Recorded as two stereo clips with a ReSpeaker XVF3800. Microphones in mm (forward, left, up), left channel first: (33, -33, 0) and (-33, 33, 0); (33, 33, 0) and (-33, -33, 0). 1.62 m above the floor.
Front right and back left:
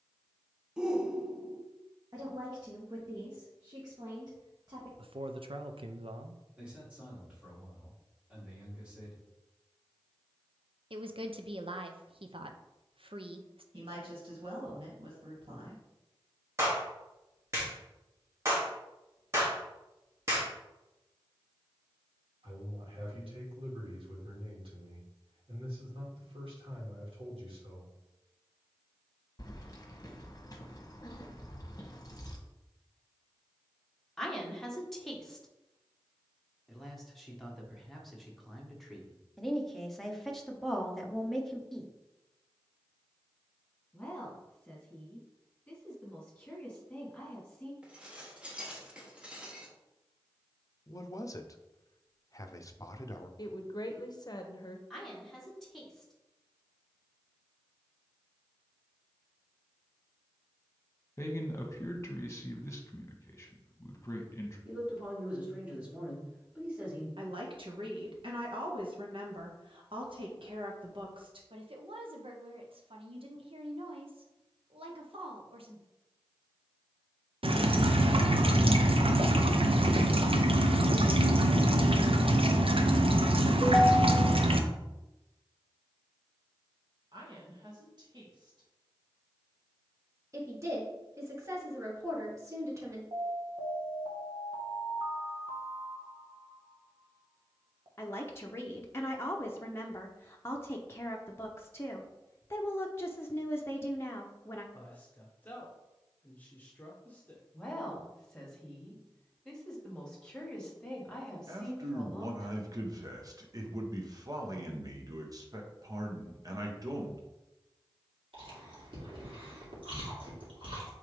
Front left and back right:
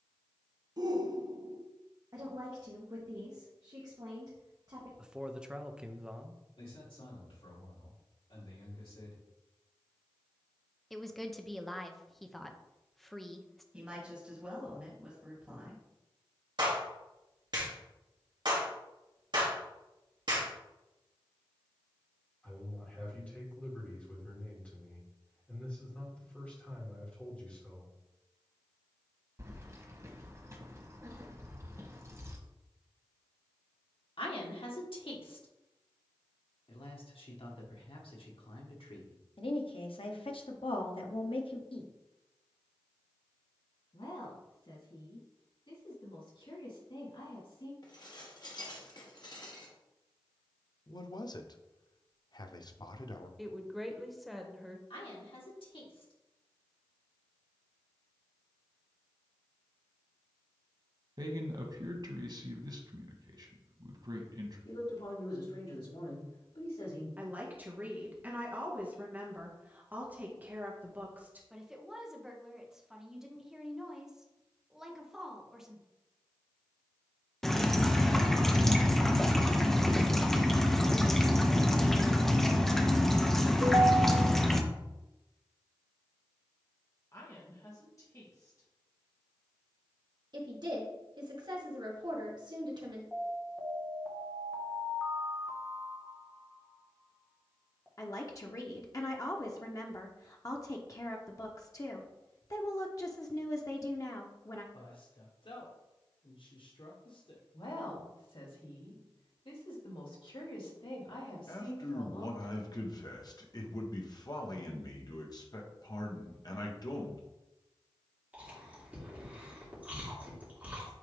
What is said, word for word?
I don't like to with these, she explained, tapping. Before the trial came on, They sat silent for a while, and Bianca said, It was good to be alive, he thought. Free. He might just as well own it, was the reply. I will not have you take liberties with her name to me, and this is not the first time I have told you so. Ian has a taste. At last she thought that perhaps if she climbed a tree. In any case, I have fetched a ball that will make you eat. Well, says he, this is the most curious thing I have seen. What was it? Have they spotted our... It would greatly sadden her. Ian has a taste. Fagin appeared to receive this communication with great interest. He looked upon you as a stranger this morning, but he says he... I like to read, and I always remember. I'll take care of the books. But if it was a burglar, it's funny you didn't hear any noise. Like a fall or something. Ian has a taste. If he did, his success as a reporter soon determined. I like to read, and I always remember. I'll take care of the books, too. They will look just as new as they do now, when I... But I stepped out, and she struck the stick. Well, says he, this is the most curious thing I have seen for a long time. After what I've confessed, it would be folly in me to expect pardon, and I don't.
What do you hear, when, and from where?
0.8 s a shout: 145° right, 0.7 m
2.1 s a woman speaking: straight behind, 1.6 m
5.0 s a man speaking: 145° left, 0.6 m
6.6 s a man speaking: 55° left, 3 m
10.9 s a woman speaking: 135° left, 0.7 m
13.7 s a woman speaking: 145° left, 2.5 m
16.6 s a clap: 165° right, 2.5 m
22.4 s a man speaking: 120° left, 2.5 m
29.4 s keys jangling: 85° right, 1.0 m
34.2 s a woman speaking: 40° left, 1.4 m
36.7 s a man speaking: 45° left, 1.5 m
39.4 s a woman speaking: 40° left, 1.0 m
43.9 s a woman speaking: 35° left, 3.5 m
47.8 s dishes clattering: 60° left, 1.4 m
50.9 s a man speaking: 5° left, 0.7 m
53.4 s a woman speaking: 45° right, 0.8 m
54.9 s a woman speaking: 40° left, 1.6 m
61.2 s a man speaking: 105° right, 1.2 m
64.7 s a man speaking: 60° left, 3.5 m
67.2 s a woman speaking: 155° left, 1.6 m
71.5 s a woman speaking: 140° left, 1.2 m
77.4 s dripping: 130° left, 0.7 m
83.6 s a ringtone: 130° right, 0.5 m
87.1 s a woman speaking: 95° left, 2 m
90.3 s a woman speaking: 170° right, 1.8 m
93.1 s an alarm: 125° left, 1.4 m
98.0 s a woman speaking: 10° left, 0.7 m
104.7 s a man speaking: 25° left, 1.1 m
107.5 s a woman speaking: 35° left, 2.5 m
111.5 s a man speaking: 85° left, 1.2 m
118.3 s chewing: 155° left, 2.5 m